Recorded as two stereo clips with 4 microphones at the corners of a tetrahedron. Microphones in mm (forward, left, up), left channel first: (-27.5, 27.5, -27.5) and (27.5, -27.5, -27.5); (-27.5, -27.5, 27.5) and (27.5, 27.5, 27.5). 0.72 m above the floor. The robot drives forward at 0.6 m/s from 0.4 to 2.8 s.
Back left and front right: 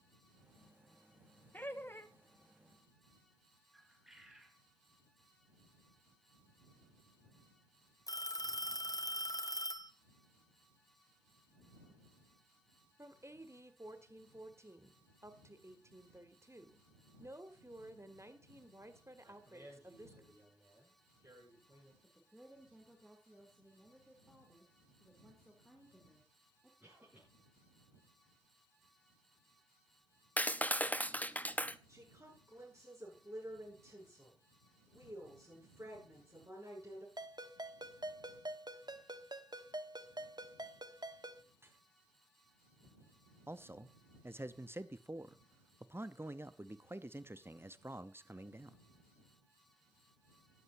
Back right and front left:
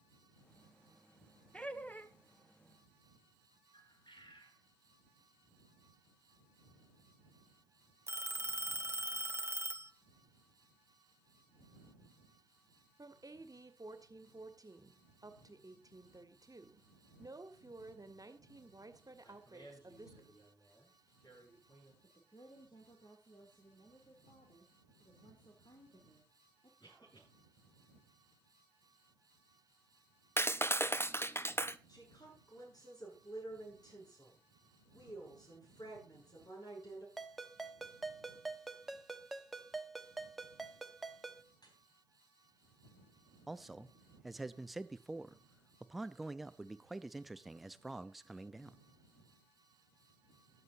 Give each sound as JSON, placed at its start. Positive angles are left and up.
{"t": 1.5, "sound": "laughter", "azimuth_deg": 165, "distance_m": 1.0}
{"t": 3.7, "sound": "a bird", "azimuth_deg": -130, "distance_m": 2.0}
{"t": 8.1, "sound": "a phone ringing", "azimuth_deg": 100, "distance_m": 0.9}
{"t": 13.0, "sound": "a woman speaking", "azimuth_deg": 5, "distance_m": 1.6}
{"t": 19.2, "sound": "a man speaking", "azimuth_deg": -95, "distance_m": 9.5}
{"t": 22.0, "sound": "a woman speaking", "azimuth_deg": -135, "distance_m": 3.0}
{"t": 26.8, "sound": "a cough", "azimuth_deg": -110, "distance_m": 8.5}
{"t": 30.4, "sound": "a clap", "azimuth_deg": -170, "distance_m": 0.6}
{"t": 31.9, "sound": "a woman speaking", "azimuth_deg": -100, "distance_m": 10.0}
{"t": 37.2, "sound": "a ringtone", "azimuth_deg": -45, "distance_m": 1.1}
{"t": 41.5, "sound": "dripping", "azimuth_deg": -105, "distance_m": 3.5}
{"t": 43.5, "sound": "a man speaking", "azimuth_deg": -45, "distance_m": 0.7}